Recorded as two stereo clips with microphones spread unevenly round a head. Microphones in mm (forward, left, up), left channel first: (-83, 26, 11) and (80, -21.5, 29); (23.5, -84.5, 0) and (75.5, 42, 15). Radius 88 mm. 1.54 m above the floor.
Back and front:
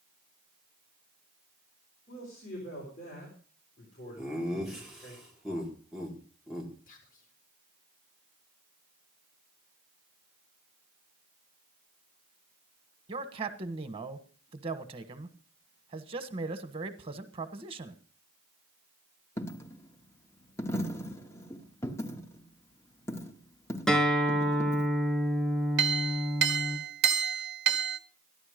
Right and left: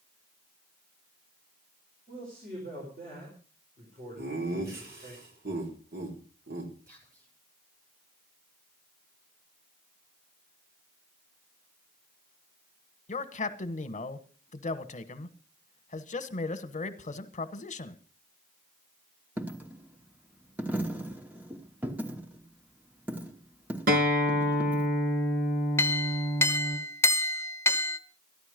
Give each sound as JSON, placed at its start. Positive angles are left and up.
{"t": 2.1, "sound": "a man speaking", "azimuth_deg": 115, "distance_m": 5.5}
{"t": 4.2, "sound": "laughter", "azimuth_deg": 70, "distance_m": 4.5}
{"t": 6.9, "sound": "whispering", "azimuth_deg": 120, "distance_m": 5.5}
{"t": 13.1, "sound": "a man speaking", "azimuth_deg": -75, "distance_m": 1.4}
{"t": 19.4, "sound": "a dropped coin", "azimuth_deg": 100, "distance_m": 1.1}
{"t": 23.9, "sound": "a guitar", "azimuth_deg": 75, "distance_m": 4.0}
{"t": 25.8, "sound": "a clink", "azimuth_deg": -40, "distance_m": 1.2}